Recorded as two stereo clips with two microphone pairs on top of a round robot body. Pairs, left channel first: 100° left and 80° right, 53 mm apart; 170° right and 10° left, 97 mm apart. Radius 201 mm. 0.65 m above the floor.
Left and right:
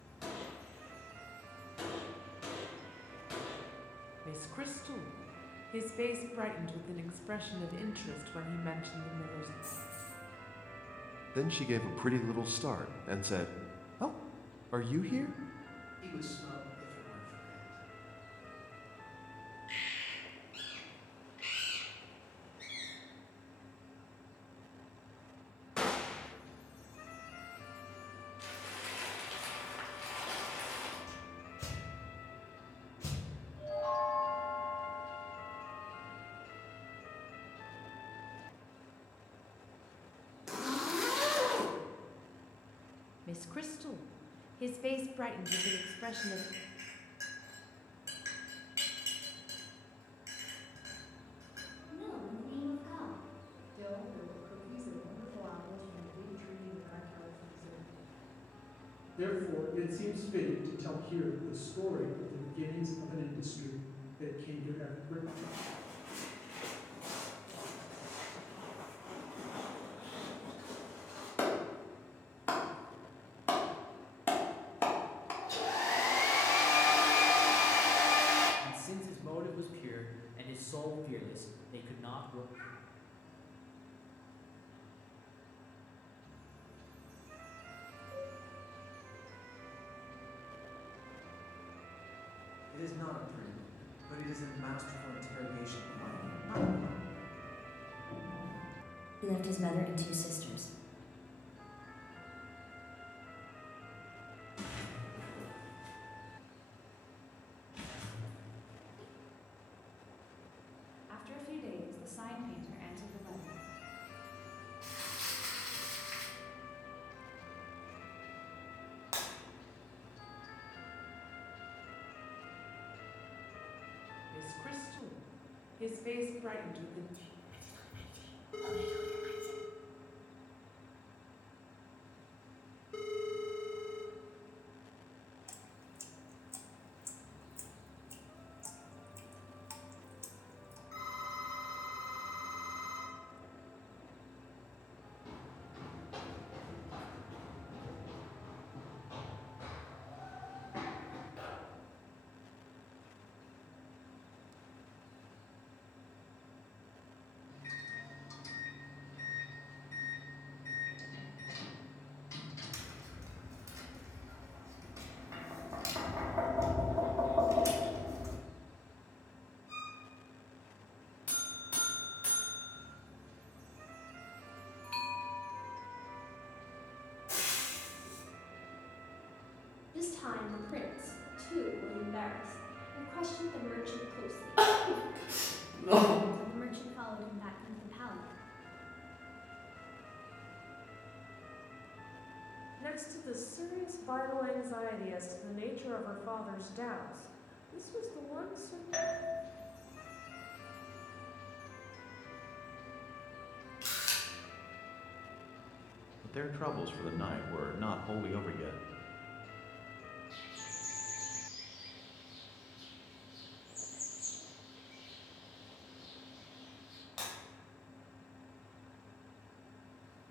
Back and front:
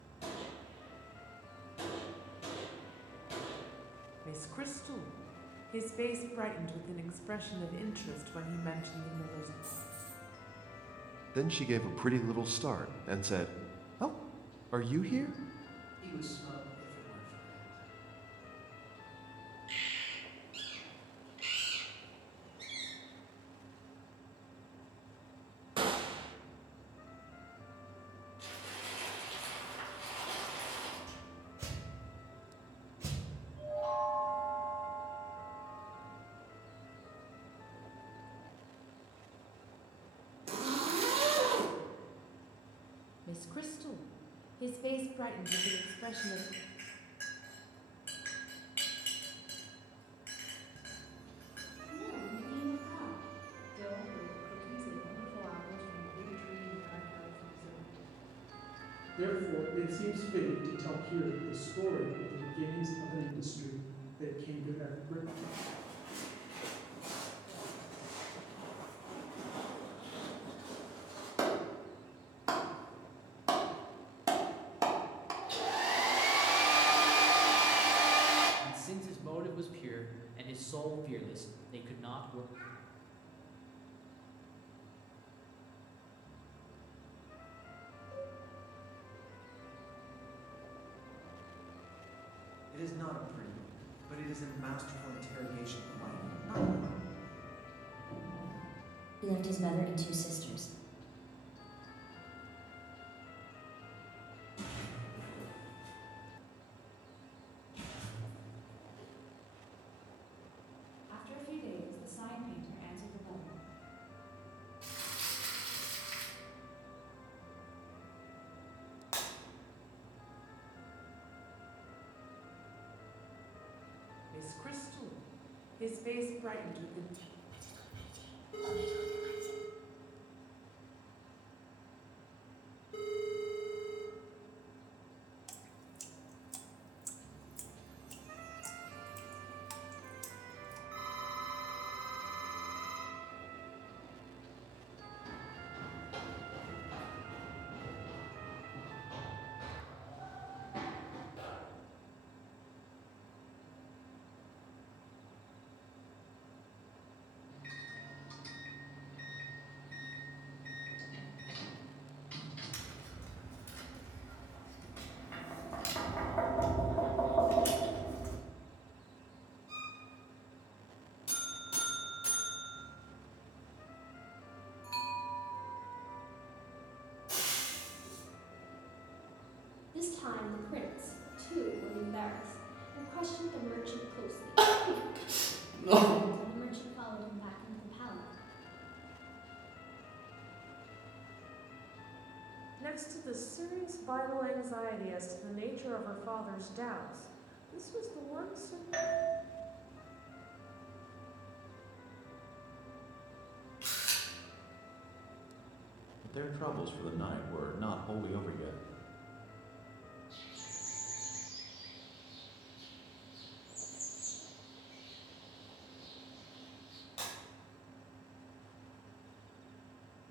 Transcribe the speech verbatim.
Miss Crystal. His face brightened with an expression of interest when he mentioned the melody. Then she gave a pretty little start and said, "Oh, are you here?" He would smile if it weren't for Miss Crystal. His face brightened with an expression of... No, in the name of God. Still, there were cookies and wonderful apples from the big tree in the backyard of the observatory. Therefore, it seems fitting to tell here the story of the beginnings of an industry that came to Great Britain. Soul fearless, they could not work. It is not a pretty book, but it is a masterful interrogation of life, not one. He left his mother and two sisters. After a few days, the sign painter answered the letter. Miss Crystal. His face brightened with the... This time the prince, too, was embarrassed and questioned the merchant closely. No. Until the merchant followed him back into the palace. Next to the serious vital anxiety as to the nature of her father's doubts, this was the one simple... But their troubles for the night were not wholly over yet.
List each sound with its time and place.
0.2 s a gunshot: 175° right, 2.5 m
4.2 s a woman speaking: 105° right, 0.8 m
9.6 s a dropped coin: 145° left, 2.5 m
11.3 s a man speaking: 45° right, 0.5 m
16.0 s a man speaking: straight behind, 2.5 m
19.7 s a bird: 35° left, 0.8 m
25.8 s a gunshot: 30° left, 0.6 m
28.4 s crumpling: straight behind, 2.5 m
31.1 s a whoosh: 75° left, 0.9 m
33.6 s a chime: 160° left, 2.5 m
40.5 s a zipper: 5° left, 0.7 m
43.3 s a woman speaking: 175° left, 0.6 m
45.5 s a clink: 100° right, 1.4 m
51.9 s a woman speaking: 155° left, 1.7 m
53.8 s a woman speaking: 55° right, 1.6 m
59.2 s a woman speaking: 50° left, 1.6 m
65.3 s footsteps: 60° right, 0.7 m; by 71.3 s 155° left, 3.5 m
71.4 s a clap: 55° left, 1.3 m
75.4 s a hair dryer: 90° left, 1.3 m
78.6 s a man speaking: 85° left, 1.2 m
82.5 s a child speaking: 155° left, 2 m
88.1 s a cowbell: 80° right, 1.5 m
92.7 s a man speaking: 100° left, 1.6 m
95.9 s a sliding door: 135° left, 1.0 m
99.2 s a woman speaking: 145° left, 1.2 m
104.6 s a splash: 155° right, 1.2 m
111.1 s a woman speaking: 160° right, 1.6 m
114.8 s crumpling: straight ahead, 2.5 m
119.1 s breaking glass: 105° right, 0.6 m
124.3 s a woman speaking: 35° right, 1.3 m
127.1 s whispering: 20° right, 1.1 m
128.5 s a phone ringing: 175° left, 0.7 m
135.5 s dripping: 70° right, 0.8 m
140.9 s a phone ringing: 80° left, 1.7 m
145.2 s footsteps: 10° left, 1.8 m; by 151.3 s 155° left, 2.5 m
151.4 s knocking: 170° left, 1.8 m
157.5 s a microwave: 110° left, 1.1 m
162.7 s tapping: 100° right, 1.0 m
169.7 s a violin: 70° left, 1.6 m
171.3 s a buzzer: 165° left, 1.5 m
174.8 s a bell: 155° left, 1.1 m
177.3 s frying: 140° left, 2 m
179.9 s a woman speaking: 25° left, 1.6 m
184.6 s crying: 25° right, 0.7 m
186.3 s a woman speaking: 135° right, 1.2 m
192.8 s a woman speaking: 65° left, 1.0 m
198.9 s a doorbell: 30° right, 1.7 m
203.8 s a camera shutter: 125° left, 0.7 m
206.2 s a man speaking: 160° left, 0.7 m
210.3 s a bird: 165° right, 2.5 m
217.2 s breaking glass: 175° right, 2.5 m